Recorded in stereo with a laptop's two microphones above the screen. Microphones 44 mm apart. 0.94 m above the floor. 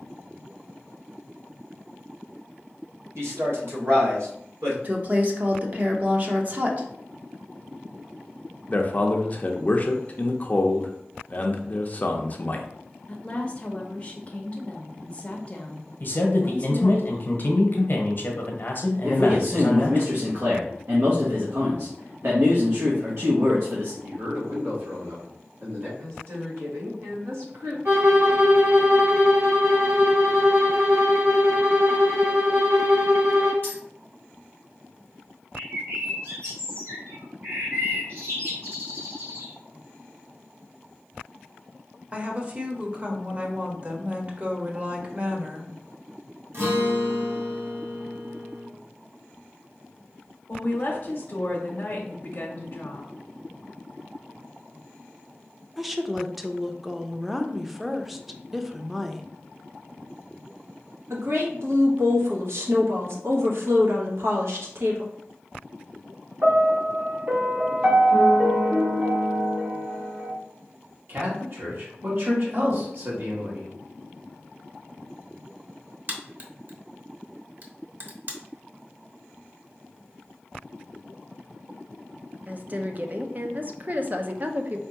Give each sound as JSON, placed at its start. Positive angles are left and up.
{"t": 3.2, "sound": "a man speaking", "side_deg": -80, "distance_m": 1.6}
{"t": 4.8, "sound": "a woman speaking", "side_deg": -35, "distance_m": 1.0}
{"t": 8.7, "sound": "a man speaking", "side_deg": 35, "distance_m": 0.6}
{"t": 13.1, "sound": "a woman speaking", "side_deg": 25, "distance_m": 0.7}
{"t": 16.0, "sound": "a man speaking", "side_deg": 45, "distance_m": 1.1}
{"t": 19.0, "sound": "a man speaking", "side_deg": -70, "distance_m": 1.0}
{"t": 24.0, "sound": "a man speaking", "side_deg": -55, "distance_m": 1.5}
{"t": 26.0, "sound": "a woman speaking", "side_deg": -65, "distance_m": 1.6}
{"t": 27.9, "sound": "a violin", "side_deg": -50, "distance_m": 1.3}
{"t": 33.6, "sound": "keys jangling", "side_deg": -50, "distance_m": 2.5}
{"t": 35.5, "sound": "a bird", "side_deg": -65, "distance_m": 1.5}
{"t": 42.1, "sound": "a woman speaking", "side_deg": -30, "distance_m": 1.1}
{"t": 46.5, "sound": "a guitar", "side_deg": -65, "distance_m": 1.6}
{"t": 50.5, "sound": "a woman speaking", "side_deg": 35, "distance_m": 1.0}
{"t": 55.8, "sound": "a woman speaking", "side_deg": -5, "distance_m": 0.6}
{"t": 61.1, "sound": "a woman speaking", "side_deg": -65, "distance_m": 1.1}
{"t": 66.4, "sound": "a piano", "side_deg": -40, "distance_m": 1.2}
{"t": 71.1, "sound": "a man speaking", "side_deg": -55, "distance_m": 1.9}
{"t": 76.1, "sound": "a crack", "side_deg": -45, "distance_m": 0.9}
{"t": 82.5, "sound": "a woman speaking", "side_deg": -40, "distance_m": 0.6}